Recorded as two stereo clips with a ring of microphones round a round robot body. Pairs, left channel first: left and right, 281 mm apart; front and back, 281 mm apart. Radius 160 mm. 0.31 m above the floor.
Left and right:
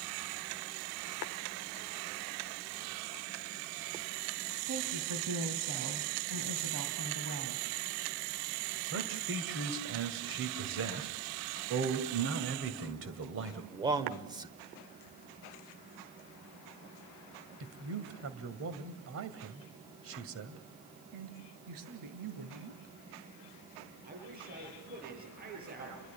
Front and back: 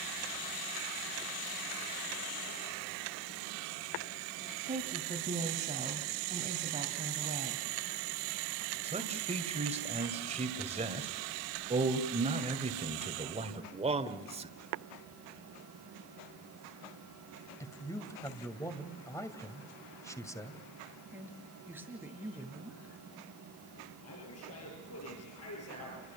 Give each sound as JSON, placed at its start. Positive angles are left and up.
{"t": 4.7, "sound": "a woman speaking", "azimuth_deg": -120, "distance_m": 2.5}
{"t": 8.8, "sound": "a man speaking", "azimuth_deg": -120, "distance_m": 2.0}
{"t": 13.7, "sound": "a man speaking", "azimuth_deg": -145, "distance_m": 1.5}
{"t": 17.6, "sound": "a man speaking", "azimuth_deg": -75, "distance_m": 2.5}
{"t": 21.1, "sound": "a woman speaking", "azimuth_deg": -95, "distance_m": 5.0}
{"t": 24.0, "sound": "a man speaking", "azimuth_deg": -35, "distance_m": 9.0}